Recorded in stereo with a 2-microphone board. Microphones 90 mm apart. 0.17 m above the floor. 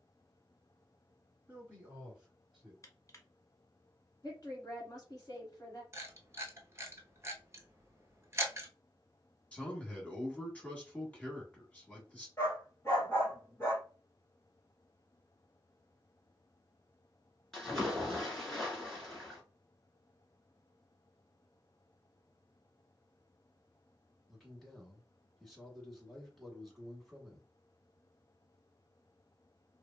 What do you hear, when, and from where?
1.5 s a man speaking: 20° right (ahead or behind), 1.8 m; by 2.7 s 5° left (ahead or behind), 1.9 m
2.8 s crushing: 35° left (ahead or behind), 0.7 m
4.2 s a woman speaking: 40° left (ahead or behind), 1.4 m
5.9 s a camera shutter: 30° right (ahead or behind), 0.7 m
9.5 s a man speaking: 15° left (ahead or behind), 1.0 m
12.4 s a dog barking: 30° left (ahead or behind), 1.2 m
17.5 s a splash: 5° left (ahead or behind), 1.2 m
24.3 s a man speaking: centre (ahead or behind), 1.0 m